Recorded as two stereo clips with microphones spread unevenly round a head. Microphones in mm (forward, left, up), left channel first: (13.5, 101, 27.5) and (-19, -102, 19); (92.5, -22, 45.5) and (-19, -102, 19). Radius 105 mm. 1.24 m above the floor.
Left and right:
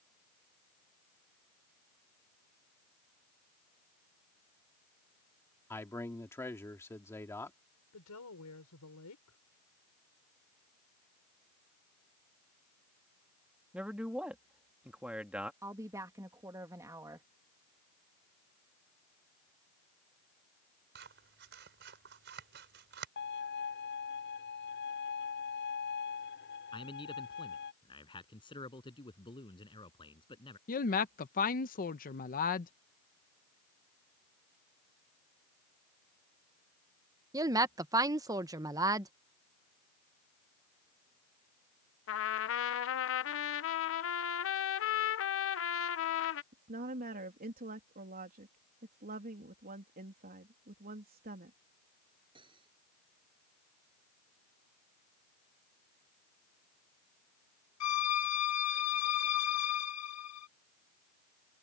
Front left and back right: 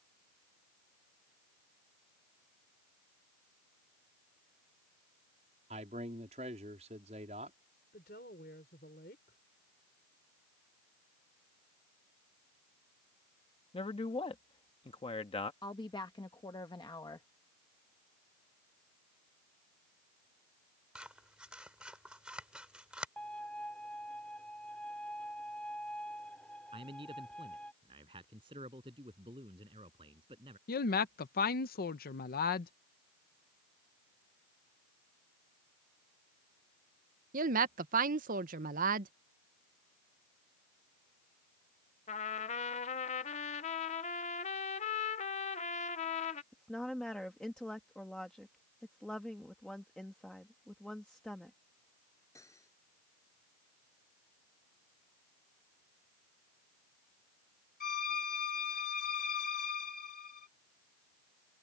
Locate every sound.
5.7 s a man speaking: 160° left
7.9 s a woman speaking: 70° left
13.7 s a man speaking: 15° right
15.6 s a woman speaking: 25° right
20.9 s scissors: 60° right
23.2 s a violin: 120° left
26.7 s a man speaking: 150° left
30.7 s a woman speaking: 30° left
37.3 s a woman speaking: 175° right
42.1 s a trumpet: 85° left
46.5 s a woman speaking: 50° right
52.4 s cutlery clinking: 30° right
57.8 s a violin: 85° left